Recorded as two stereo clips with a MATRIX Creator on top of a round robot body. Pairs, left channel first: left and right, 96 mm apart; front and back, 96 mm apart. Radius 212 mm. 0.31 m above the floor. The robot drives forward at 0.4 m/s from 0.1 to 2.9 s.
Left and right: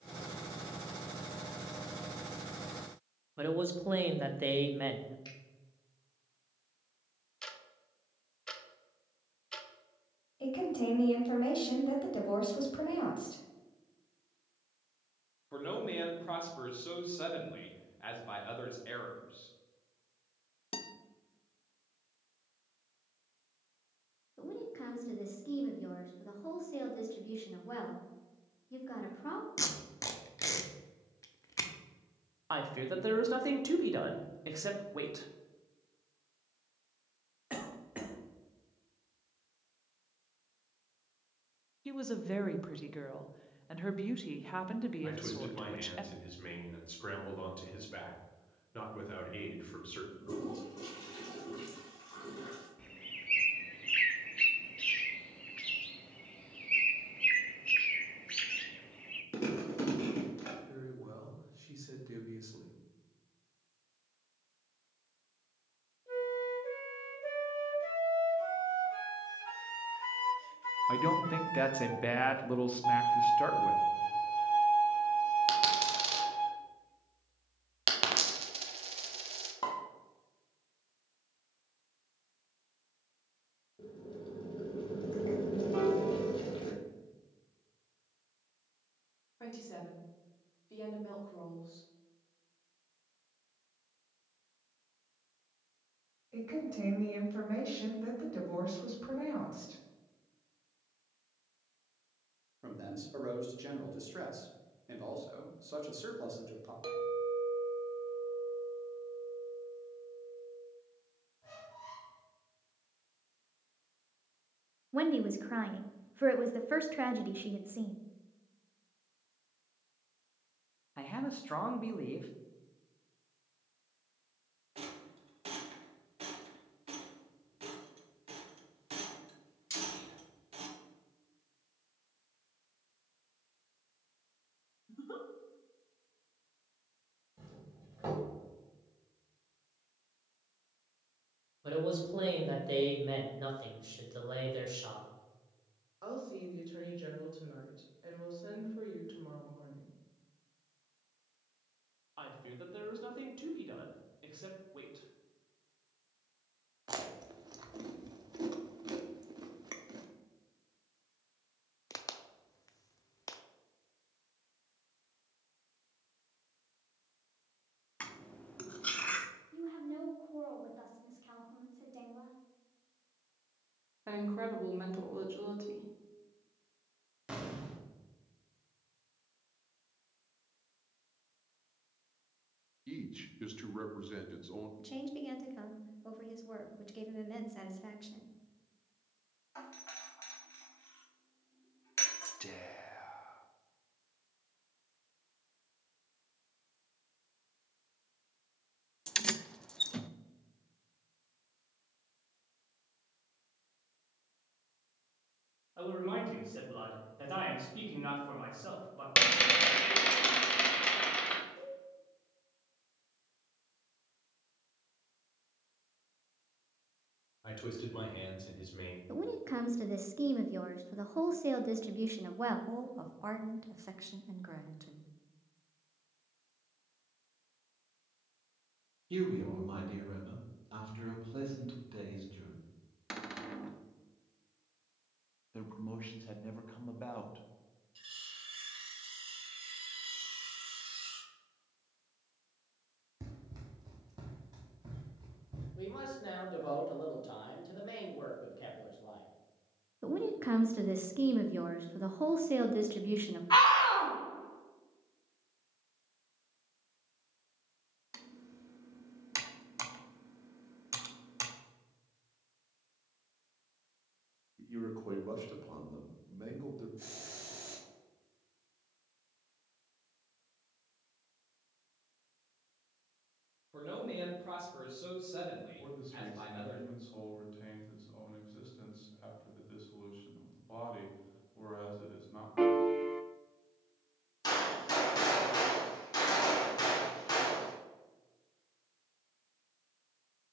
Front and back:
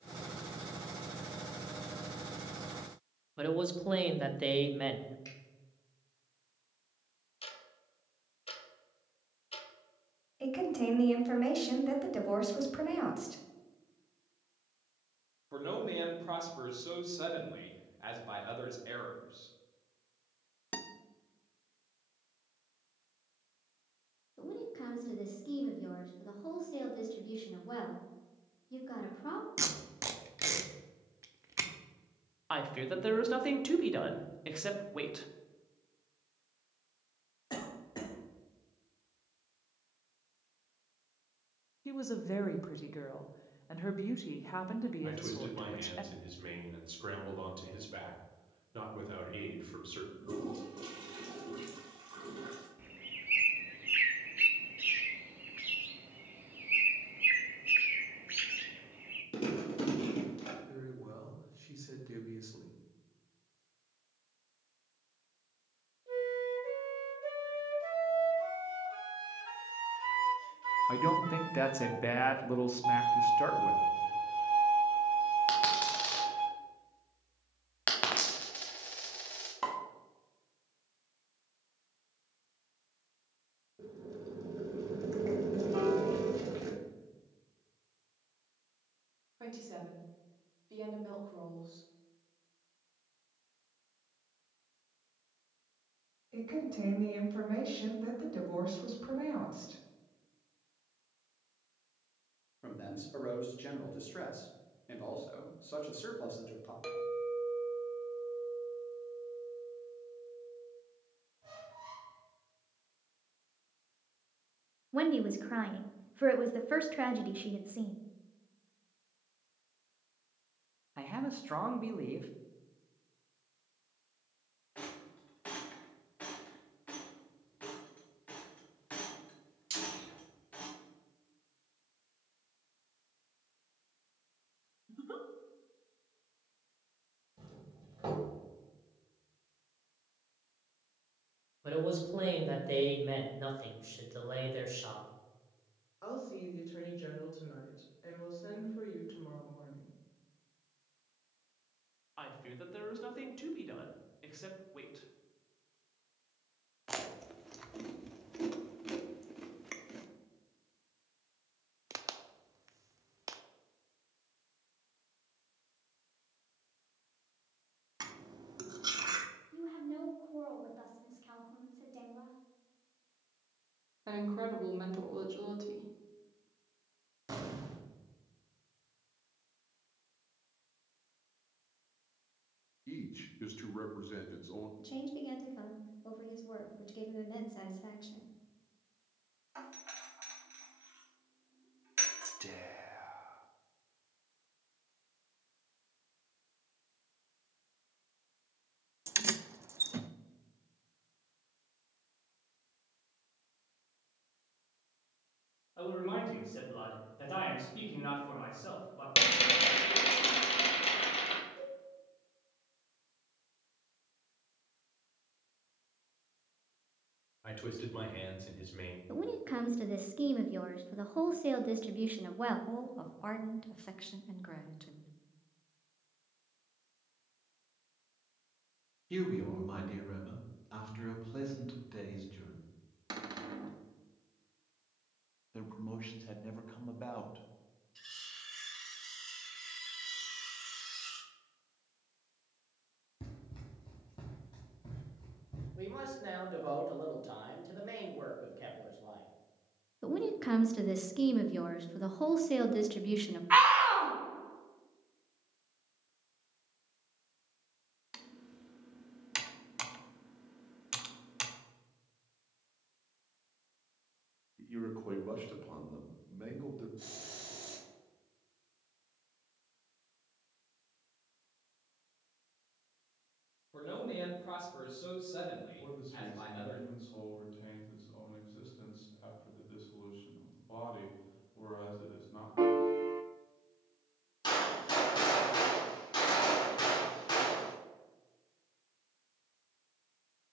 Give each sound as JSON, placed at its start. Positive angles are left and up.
{"t": 3.4, "sound": "a man speaking", "azimuth_deg": -120, "distance_m": 0.9}
{"t": 5.2, "sound": "a finger snap", "azimuth_deg": 50, "distance_m": 1.6}
{"t": 7.4, "sound": "ticking", "azimuth_deg": 5, "distance_m": 0.8}
{"t": 10.4, "sound": "a woman speaking", "azimuth_deg": 90, "distance_m": 1.9}
{"t": 15.5, "sound": "a man speaking", "azimuth_deg": 155, "distance_m": 1.7}
{"t": 20.7, "sound": "a guitar", "azimuth_deg": 70, "distance_m": 0.5}
{"t": 24.4, "sound": "a woman speaking", "azimuth_deg": 35, "distance_m": 1.9}
{"t": 29.6, "sound": "tape being pulled", "azimuth_deg": 130, "distance_m": 0.9}
{"t": 32.5, "sound": "a woman speaking", "azimuth_deg": -105, "distance_m": 1.1}
{"t": 37.5, "sound": "a cough", "azimuth_deg": -20, "distance_m": 1.9}
{"t": 41.9, "sound": "a woman speaking", "azimuth_deg": 10, "distance_m": 0.9}
{"t": 45.0, "sound": "a man speaking", "azimuth_deg": 165, "distance_m": 1.7}
{"t": 50.2, "sound": "a toilet flushing", "azimuth_deg": 145, "distance_m": 2.5}
{"t": 52.8, "sound": "a bird", "azimuth_deg": 150, "distance_m": 1.1}
{"t": 59.3, "sound": "chewing", "azimuth_deg": 25, "distance_m": 1.9}
{"t": 60.7, "sound": "a man speaking", "azimuth_deg": -135, "distance_m": 1.7}
{"t": 66.1, "sound": "a flute", "azimuth_deg": 150, "distance_m": 2.5}
{"t": 70.9, "sound": "a man speaking", "azimuth_deg": 30, "distance_m": 1.0}
{"t": 72.8, "sound": "a violin", "azimuth_deg": 160, "distance_m": 1.4}
{"t": 75.5, "sound": "a dropped coin", "azimuth_deg": -75, "distance_m": 0.6}
{"t": 79.6, "sound": "a pop", "azimuth_deg": 85, "distance_m": 1.5}
{"t": 83.8, "sound": "boiling", "azimuth_deg": 125, "distance_m": 1.2}
{"t": 85.7, "sound": "a piano", "azimuth_deg": -145, "distance_m": 2.0}
{"t": 89.4, "sound": "a woman speaking", "azimuth_deg": 145, "distance_m": 2.5}
{"t": 96.3, "sound": "a woman speaking", "azimuth_deg": -160, "distance_m": 3.0}
{"t": 102.6, "sound": "a man speaking", "azimuth_deg": -55, "distance_m": 1.8}
{"t": 106.8, "sound": "a clink", "azimuth_deg": -85, "distance_m": 1.2}
{"t": 111.4, "sound": "a squeak", "azimuth_deg": 150, "distance_m": 3.0}
{"t": 114.9, "sound": "a woman speaking", "azimuth_deg": -130, "distance_m": 0.9}
{"t": 121.0, "sound": "a man speaking", "azimuth_deg": 140, "distance_m": 0.8}
{"t": 124.8, "sound": "a rattle", "azimuth_deg": -75, "distance_m": 0.8}
{"t": 129.7, "sound": "frying", "azimuth_deg": 150, "distance_m": 2.0}
{"t": 134.9, "sound": "a giggle", "azimuth_deg": 115, "distance_m": 1.3}
{"t": 137.4, "sound": "a doorbell", "azimuth_deg": -145, "distance_m": 3.0}
{"t": 141.6, "sound": "a man speaking", "azimuth_deg": -125, "distance_m": 2.0}
{"t": 146.0, "sound": "a woman speaking", "azimuth_deg": -55, "distance_m": 2.0}
{"t": 152.2, "sound": "a woman speaking", "azimuth_deg": -85, "distance_m": 1.7}
{"t": 156.9, "sound": "chewing", "azimuth_deg": -90, "distance_m": 1.0}
{"t": 161.9, "sound": "a crack", "azimuth_deg": 130, "distance_m": 0.6}
{"t": 168.0, "sound": "cutlery clinking", "azimuth_deg": 160, "distance_m": 0.9}
{"t": 169.5, "sound": "a woman speaking", "azimuth_deg": -135, "distance_m": 2.5}
{"t": 174.1, "sound": "a woman speaking", "azimuth_deg": -150, "distance_m": 1.6}
{"t": 177.3, "sound": "an explosion", "azimuth_deg": -165, "distance_m": 1.5}
{"t": 182.9, "sound": "a man speaking", "azimuth_deg": -20, "distance_m": 1.1}
{"t": 184.8, "sound": "a woman speaking", "azimuth_deg": 0, "distance_m": 1.4}
{"t": 189.6, "sound": "a doorbell", "azimuth_deg": 135, "distance_m": 2.5}
{"t": 192.4, "sound": "whispering", "azimuth_deg": 150, "distance_m": 0.9}
{"t": 199.1, "sound": "keys jangling", "azimuth_deg": 160, "distance_m": 0.6}
{"t": 205.8, "sound": "a man speaking", "azimuth_deg": -35, "distance_m": 2.5}
{"t": 209.2, "sound": "a rattle", "azimuth_deg": 10, "distance_m": 0.9}
{"t": 211.6, "sound": "a cowbell", "azimuth_deg": 150, "distance_m": 2.5}
{"t": 217.4, "sound": "a man speaking", "azimuth_deg": 70, "distance_m": 1.8}
{"t": 219.1, "sound": "a woman speaking", "azimuth_deg": -125, "distance_m": 0.9}
{"t": 222.7, "sound": "a woman speaking", "azimuth_deg": -75, "distance_m": 0.9}
{"t": 229.1, "sound": "a man speaking", "azimuth_deg": -85, "distance_m": 1.5}
{"t": 233.1, "sound": "a cupboard door", "azimuth_deg": -175, "distance_m": 1.0}
{"t": 235.5, "sound": "a man speaking", "azimuth_deg": 50, "distance_m": 1.1}
{"t": 237.9, "sound": "cutlery clinking", "azimuth_deg": -85, "distance_m": 1.2}
{"t": 243.2, "sound": "running footsteps", "azimuth_deg": -30, "distance_m": 0.5}
{"t": 245.8, "sound": "a man speaking", "azimuth_deg": 125, "distance_m": 1.8}
{"t": 250.0, "sound": "a woman speaking", "azimuth_deg": -90, "distance_m": 1.0}
{"t": 253.5, "sound": "a scream", "azimuth_deg": 110, "distance_m": 2.0}
{"t": 258.1, "sound": "typing on a keyboard", "azimuth_deg": -105, "distance_m": 1.0}
{"t": 264.6, "sound": "a man speaking", "azimuth_deg": -115, "distance_m": 1.7}
{"t": 267.0, "sound": "a hiss", "azimuth_deg": -155, "distance_m": 3.5}
{"t": 273.7, "sound": "a man speaking", "azimuth_deg": -25, "distance_m": 2.0}
{"t": 275.8, "sound": "a man speaking", "azimuth_deg": 10, "distance_m": 2.5}
{"t": 282.6, "sound": "a piano", "azimuth_deg": -175, "distance_m": 0.9}
{"t": 284.4, "sound": "a gunshot", "azimuth_deg": 40, "distance_m": 1.8}